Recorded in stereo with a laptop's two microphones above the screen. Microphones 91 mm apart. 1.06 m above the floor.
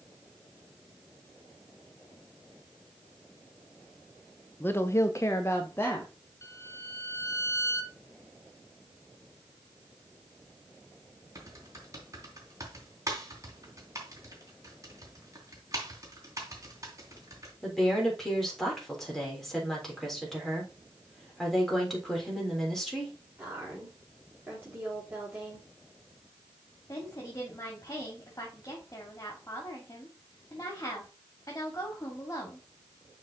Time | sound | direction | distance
4.6 | a woman speaking | 20° left (ahead or behind) | 0.7 m
6.4 | a violin | 35° left (ahead or behind) | 0.8 m
11.3 | typing on a keyboard | 35° right (ahead or behind) | 3 m
17.6 | a woman speaking | 5° left (ahead or behind) | 3.5 m
23.4 | a woman speaking | 20° right (ahead or behind) | 3.5 m
26.9 | a woman speaking | 35° left (ahead or behind) | 2.5 m